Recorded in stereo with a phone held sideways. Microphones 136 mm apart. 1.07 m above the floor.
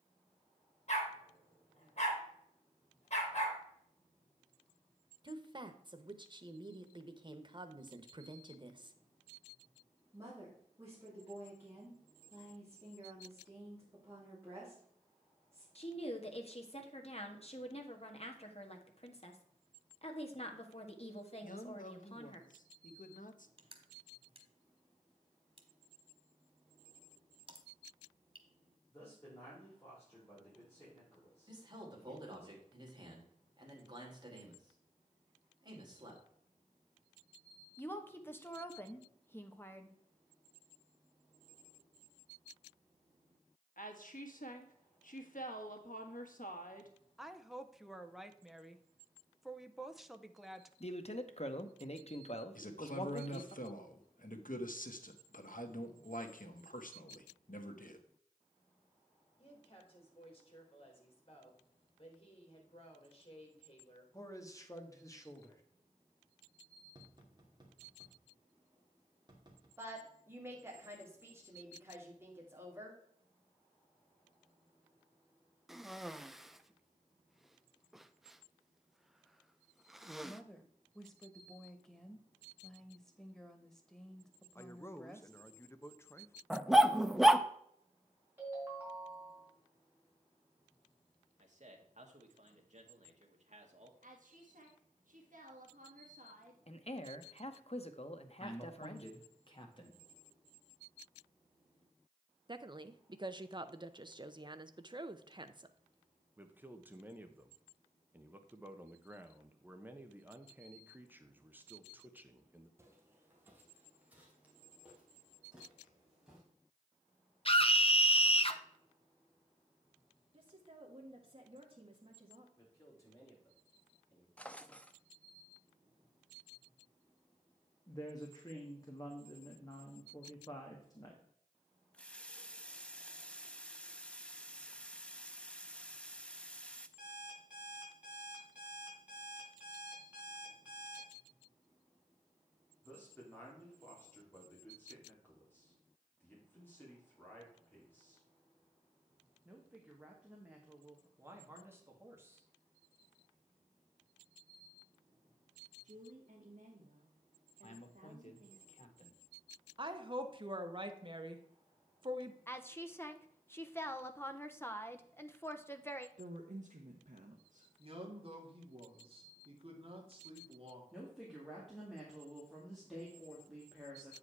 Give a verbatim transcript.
Two facts of which she immediately became cognizant prevented this. "Mother," whispered the boy again, laying his finger on the stains upon her breast. She knew that if she set her down, she would never run after her like the princess. At least not before the evil thing Young was already upon he her. He could not... Thus benignly fostered by the good Saint Nicholas. Just held the folded object in his hand, and then glanced at Amos. Amos slept. "You won't keep the store open?" he inquired. As she sank, she fell upon her side. "I hope you are right, Mary, for we both shall be glad to..." The lieutenant colonel, in eighteen twelve... He's a clever enough fellow, and a good assistant, but I don't like him personally. Never did. He had kept his voice cheerful as he spoke, but he had grown a shade paler. Horace shrugged his shoulder. "But you make that kind of speech to me because you think it's over?" "Mother," whispered the boy again, laying his finger on the stains upon her breast. I arose and argued about trifles. I said, "How shall we find a gentle nature which has all..." As she sank, she fell upon her side. An air, half quizzical and half deferential. Captain. Secondly, because she thought the Duchess Josiana's betrothed handsome. "We've killed too many of them." And he looked about on the ground, where many of the uncanny creatures were still twitching in the... Just as though it wouldn't upset your team as much as ours. "We've killed too many of them." And he... "There's a train to London at nine forty-five tonight." Thus benignly fostered by the good Saint Nicholas, the infant city thrived apace. "No figure wrapped in a mantle will..." "Why harness the horse?" Julie and Emmanuel. I am appointed captain. "I hope you are right, Mary, for we..." As she sank, she fell upon her side and forced a very... There were instrument panels. Young though he was, he could not sleep long. "No figure wrapped in a mantle will from this day forth leave Paris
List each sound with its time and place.
0.9 s a dog barking: 55° left (ahead or behind), 2.5 m
5.2 s a woman speaking: 35° right (ahead or behind), 0.9 m
10.1 s a woman speaking: 20° right (ahead or behind), 3 m
15.8 s a woman speaking: 50° left (ahead or behind), 1.5 m
21.4 s a man speaking: 75° left (ahead or behind), 1.0 m
23.6 s crushing: 45° right (ahead or behind), 1.3 m
28.9 s a man speaking: 15° left (ahead or behind), 4.5 m
31.5 s a man speaking: 30° right (ahead or behind), 3 m
37.8 s a woman speaking: 15° left (ahead or behind), 1.1 m
43.8 s a woman speaking: 80° left, 1.6 m
47.2 s a woman speaking: centre (ahead or behind), 0.7 m
50.8 s a man speaking: 50° left (ahead or behind), 0.9 m
52.5 s a man speaking: 90° left, 1.2 m
59.4 s a woman speaking: 40° left (ahead or behind), 3 m
64.1 s a man speaking: 25° left (ahead or behind), 1.4 m
67.0 s tapping: 30° right (ahead or behind), 2.5 m
69.8 s a woman speaking: 15° right (ahead or behind), 2.5 m
75.7 s a cough: centre (ahead or behind), 0.6 m
80.2 s a woman speaking: 10° left (ahead or behind), 1.0 m
84.5 s a man speaking: 20° left (ahead or behind), 0.7 m
86.5 s a dog barking: centre (ahead or behind), 0.5 m
88.4 s a ringtone: 15° right (ahead or behind), 4 m
91.4 s a man speaking: 60° right (ahead or behind), 1.8 m
94.0 s a woman speaking: 75° right (ahead or behind), 1.4 m
96.7 s a man speaking: 50° left (ahead or behind), 0.9 m
98.4 s a man speaking: 40° left (ahead or behind), 2 m
102.5 s a woman speaking: 35° right (ahead or behind), 0.6 m
106.4 s a man speaking: 15° right (ahead or behind), 0.8 m
112.8 s footsteps: 20° right (ahead or behind), 1.7 m; by 116.4 s 5° right (ahead or behind), 3.5 m
117.5 s a scream: 45° left (ahead or behind), 0.8 m
120.3 s a woman speaking: 40° right (ahead or behind), 1.7 m
122.6 s a man speaking: 25° left (ahead or behind), 4 m
124.4 s a drawer: 10° left (ahead or behind), 0.6 m
127.9 s a woman speaking: 30° left (ahead or behind), 1.3 m
131.9 s a running tap: 10° left (ahead or behind), 0.5 m
137.0 s an alarm clock: 10° right (ahead or behind), 5 m
142.8 s a man speaking: 15° left (ahead or behind), 3 m
149.4 s a woman speaking: 10° right (ahead or behind), 1.4 m
151.2 s a man speaking: 15° right (ahead or behind), 2.0 m
155.8 s a woman speaking: 65° right (ahead or behind), 2 m
157.6 s a man speaking: 55° left (ahead or behind), 1.4 m
159.8 s a woman speaking: 40° right (ahead or behind), 1.0 m
162.5 s a woman speaking: 15° left (ahead or behind), 0.7 m
166.2 s a woman speaking: 65° right (ahead or behind), 0.9 m
167.8 s a man speaking: 45° right (ahead or behind), 2.5 m
170.9 s a woman speaking: centre (ahead or behind), 2 m